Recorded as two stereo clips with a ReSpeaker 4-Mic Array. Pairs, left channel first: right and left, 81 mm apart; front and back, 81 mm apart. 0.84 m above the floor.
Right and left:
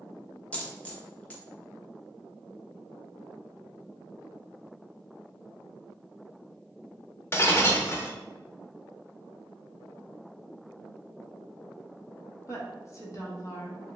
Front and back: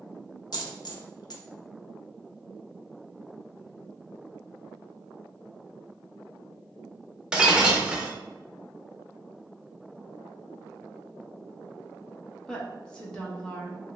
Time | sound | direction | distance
0.5 | a dropped coin | 20° right | 0.5 m
7.3 | breaking glass | 115° right | 0.5 m
12.5 | a woman speaking | 80° right | 0.8 m